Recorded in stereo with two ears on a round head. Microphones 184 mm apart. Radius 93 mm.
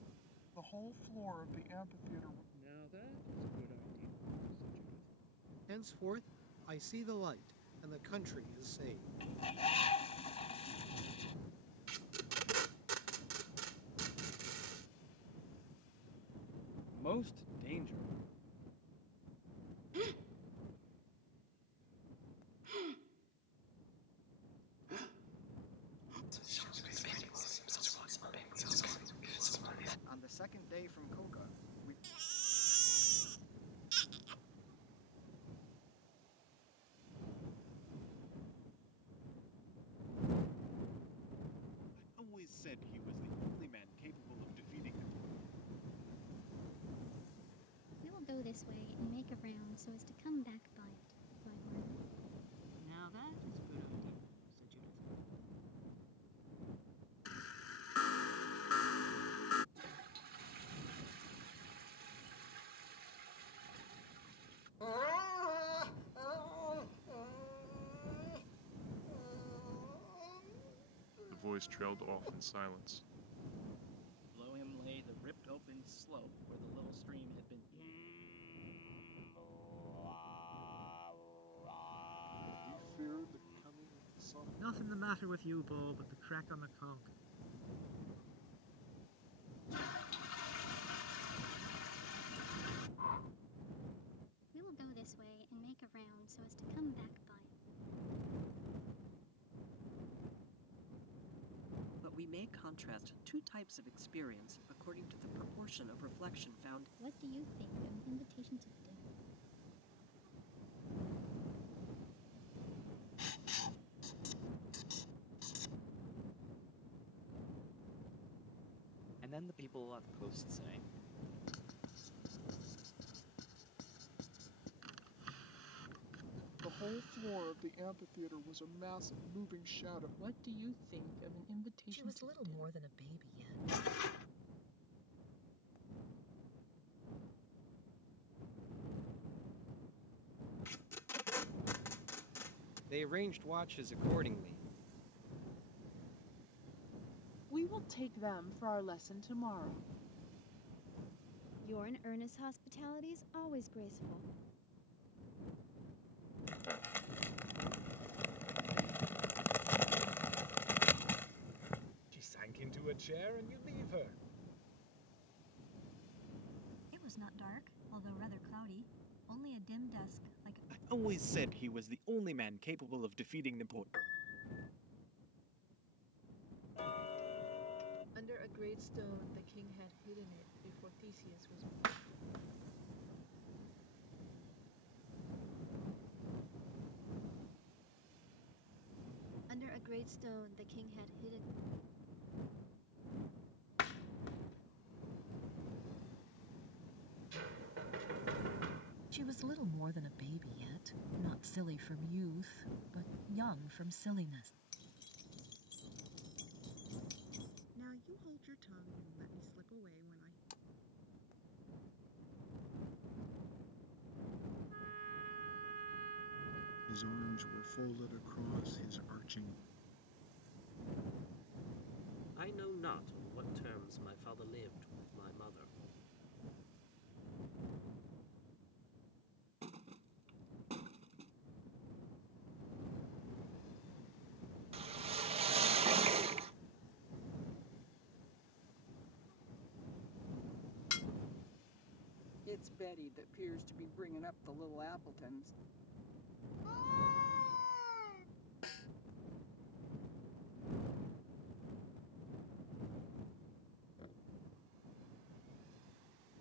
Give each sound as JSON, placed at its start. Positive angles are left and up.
{"t": 0.6, "sound": "a woman speaking", "side_deg": 10}
{"t": 2.5, "sound": "a woman speaking", "side_deg": -45}
{"t": 5.7, "sound": "a man speaking", "side_deg": -60}
{"t": 9.2, "sound": "a bird", "side_deg": 30}
{"t": 11.9, "sound": "tape being pulled", "side_deg": -70}
{"t": 16.9, "sound": "a man speaking", "side_deg": 40}
{"t": 19.9, "sound": "a gasp", "side_deg": -45}
{"t": 26.3, "sound": "whispering", "side_deg": 50}
{"t": 30.1, "sound": "a man speaking", "side_deg": 70}
{"t": 32.0, "sound": "a baby crying", "side_deg": -65}
{"t": 42.0, "sound": "a man speaking", "side_deg": 45}
{"t": 48.0, "sound": "a woman speaking", "side_deg": 40}
{"t": 52.8, "sound": "a woman speaking", "side_deg": -60}
{"t": 57.2, "sound": "a chime", "side_deg": 75}
{"t": 59.8, "sound": "a toilet flushing", "side_deg": -50}
{"t": 64.8, "sound": "crying", "side_deg": 20}
{"t": 71.3, "sound": "a man speaking", "side_deg": -70}
{"t": 74.3, "sound": "a man speaking", "side_deg": -75}
{"t": 77.7, "sound": "singing", "side_deg": 25}
{"t": 82.6, "sound": "a man speaking", "side_deg": -25}
{"t": 84.6, "sound": "a man speaking", "side_deg": -85}
{"t": 89.7, "sound": "a toilet flushing", "side_deg": 75}
{"t": 93.0, "sound": "a whoosh", "side_deg": 50}
{"t": 94.5, "sound": "a woman speaking", "side_deg": 65}
{"t": 102.0, "sound": "a man speaking", "side_deg": -70}
{"t": 107.0, "sound": "a woman speaking", "side_deg": -30}
{"t": 113.2, "sound": "writing", "side_deg": 70}
{"t": 119.2, "sound": "a man speaking", "side_deg": 5}
{"t": 121.5, "sound": "writing", "side_deg": 85}
{"t": 124.8, "sound": "a drawer", "side_deg": -75}
{"t": 126.6, "sound": "a woman speaking", "side_deg": -25}
{"t": 130.2, "sound": "a woman speaking", "side_deg": -20}
{"t": 131.9, "sound": "a woman speaking", "side_deg": -65}
{"t": 133.7, "sound": "tearing paper", "side_deg": 80}
{"t": 140.7, "sound": "tape being pulled", "side_deg": 10}
{"t": 142.9, "sound": "a man speaking", "side_deg": -40}
{"t": 147.5, "sound": "a woman speaking", "side_deg": 20}
{"t": 151.6, "sound": "a woman speaking", "side_deg": 35}
{"t": 156.5, "sound": "crumpling", "side_deg": 10}
{"t": 162.1, "sound": "a man speaking", "side_deg": -50}
{"t": 166.9, "sound": "a woman speaking", "side_deg": -75}
{"t": 170.7, "sound": "a man speaking", "side_deg": -40}
{"t": 173.9, "sound": "a piano", "side_deg": 65}
{"t": 176.8, "sound": "ticking", "side_deg": 30}
{"t": 178.2, "sound": "a woman speaking", "side_deg": -55}
{"t": 181.8, "sound": "a door slam", "side_deg": -60}
{"t": 189.5, "sound": "a woman speaking", "side_deg": -60}
{"t": 193.8, "sound": "a door slam", "side_deg": 60}
{"t": 197.3, "sound": "knocking", "side_deg": -60}
{"t": 199.1, "sound": "a woman speaking", "side_deg": -65}
{"t": 204.7, "sound": "keys jangling", "side_deg": 20}
{"t": 207.8, "sound": "a woman speaking", "side_deg": -65}
{"t": 210.5, "sound": "a splash", "side_deg": 40}
{"t": 214.7, "sound": "a trumpet", "side_deg": -45}
{"t": 216.9, "sound": "a man speaking", "side_deg": 85}
{"t": 222.4, "sound": "a man speaking", "side_deg": 55}
{"t": 229.6, "sound": "a thud", "side_deg": -35}
{"t": 234.7, "sound": "a whoosh", "side_deg": -30}
{"t": 240.9, "sound": "dishes clattering", "side_deg": 85}
{"t": 242.5, "sound": "a woman speaking", "side_deg": 15}
{"t": 246.7, "sound": "a scream", "side_deg": 50}
{"t": 248.6, "sound": "a snare drum", "side_deg": 80}
{"t": 254.0, "sound": "knocking", "side_deg": 25}